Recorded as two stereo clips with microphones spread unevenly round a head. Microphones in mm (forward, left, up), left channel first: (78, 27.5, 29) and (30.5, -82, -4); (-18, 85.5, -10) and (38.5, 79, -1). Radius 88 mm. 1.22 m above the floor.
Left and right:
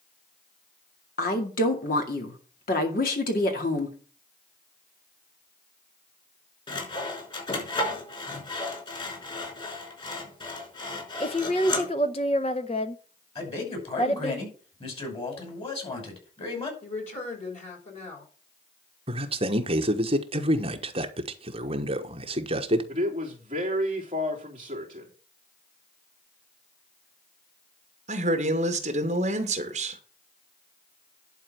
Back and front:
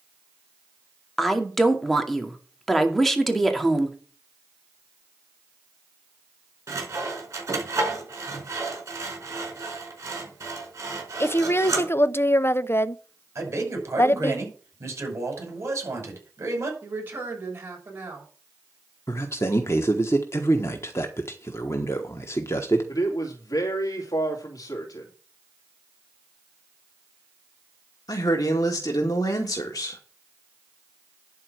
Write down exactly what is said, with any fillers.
I don't want you, but I wish you to be at home. If you really think it will do your mother good... I beg your pardon, Granny. Be. Mister Walton was wanted. Very much. He returned in half an hour. Perhaps then he pays a visit every night to that particular window, I suggested. But it was very far from certain. I heard he enlisted in the Lancers.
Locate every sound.
1.2 s a woman speaking: 85° left, 2.5 m
6.7 s sawing: 20° left, 5 m
11.2 s a woman speaking: 125° left, 0.7 m
13.3 s a man speaking: 25° left, 5.5 m
16.8 s a woman speaking: 40° left, 6.5 m
19.1 s a man speaking: 140° right, 1.2 m
22.9 s a man speaking: 170° right, 3 m
28.1 s a man speaking: 150° right, 1.7 m